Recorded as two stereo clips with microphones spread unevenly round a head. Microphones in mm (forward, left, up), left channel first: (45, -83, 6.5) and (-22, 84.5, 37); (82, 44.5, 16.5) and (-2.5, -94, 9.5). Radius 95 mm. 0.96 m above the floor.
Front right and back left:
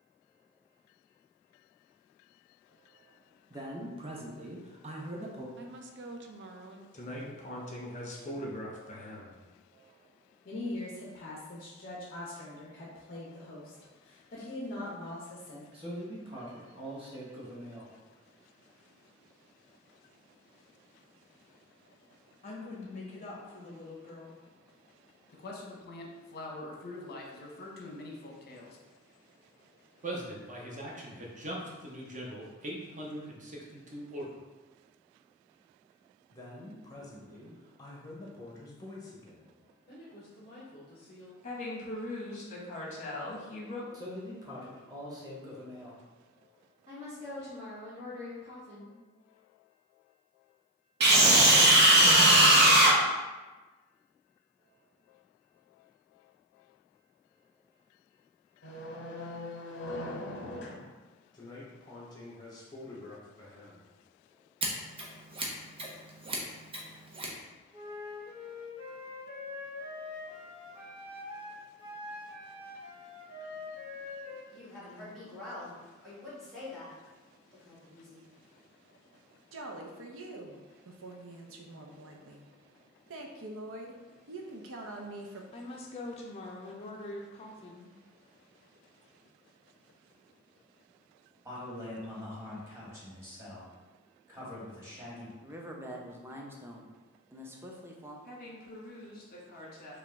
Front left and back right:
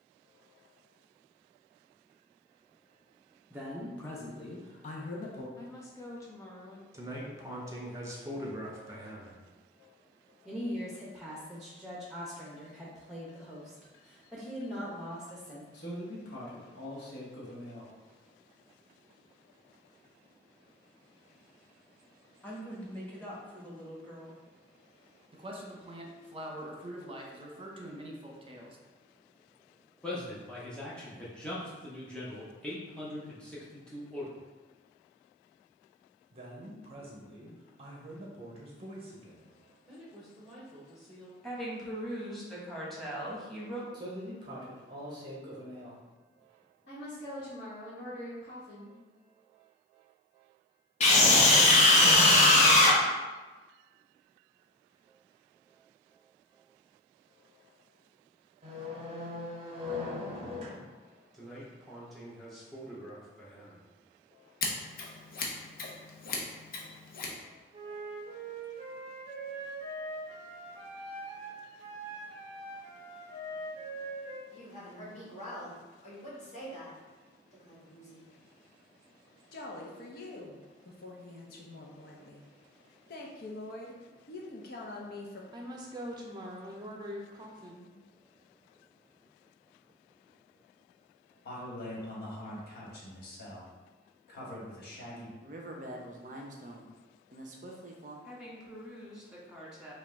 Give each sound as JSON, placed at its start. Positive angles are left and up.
{"t": 3.5, "sound": "a man speaking", "azimuth_deg": -175, "distance_m": 0.7}
{"t": 5.6, "sound": "a woman speaking", "azimuth_deg": 135, "distance_m": 0.5}
{"t": 6.9, "sound": "a man speaking", "azimuth_deg": -60, "distance_m": 1.2}
{"t": 10.4, "sound": "a woman speaking", "azimuth_deg": -35, "distance_m": 0.8}
{"t": 15.7, "sound": "a man speaking", "azimuth_deg": 45, "distance_m": 1.5}
{"t": 22.4, "sound": "a woman speaking", "azimuth_deg": -25, "distance_m": 1.4}
{"t": 25.3, "sound": "a man speaking", "azimuth_deg": -70, "distance_m": 0.9}
{"t": 30.0, "sound": "a man speaking", "azimuth_deg": 145, "distance_m": 0.8}
{"t": 36.3, "sound": "a man speaking", "azimuth_deg": -110, "distance_m": 0.7}
{"t": 39.9, "sound": "a woman speaking", "azimuth_deg": -35, "distance_m": 1.0}
{"t": 41.4, "sound": "a woman speaking", "azimuth_deg": -30, "distance_m": 1.5}
{"t": 43.9, "sound": "a man speaking", "azimuth_deg": -175, "distance_m": 1.1}
{"t": 46.9, "sound": "a woman speaking", "azimuth_deg": 35, "distance_m": 1.4}
{"t": 51.0, "sound": "a scream", "azimuth_deg": 95, "distance_m": 0.9}
{"t": 58.6, "sound": "a squeak", "azimuth_deg": -80, "distance_m": 0.8}
{"t": 61.3, "sound": "a man speaking", "azimuth_deg": -35, "distance_m": 0.8}
{"t": 64.6, "sound": "scissors", "azimuth_deg": 50, "distance_m": 0.7}
{"t": 67.7, "sound": "a flute", "azimuth_deg": 170, "distance_m": 0.9}
{"t": 74.5, "sound": "a woman speaking", "azimuth_deg": 15, "distance_m": 1.9}
{"t": 79.5, "sound": "a woman speaking", "azimuth_deg": 100, "distance_m": 0.7}
{"t": 85.5, "sound": "a woman speaking", "azimuth_deg": -75, "distance_m": 0.5}
{"t": 91.5, "sound": "a man speaking", "azimuth_deg": 35, "distance_m": 1.7}
{"t": 95.4, "sound": "a man speaking", "azimuth_deg": -165, "distance_m": 0.5}
{"t": 98.2, "sound": "a woman speaking", "azimuth_deg": -35, "distance_m": 1.6}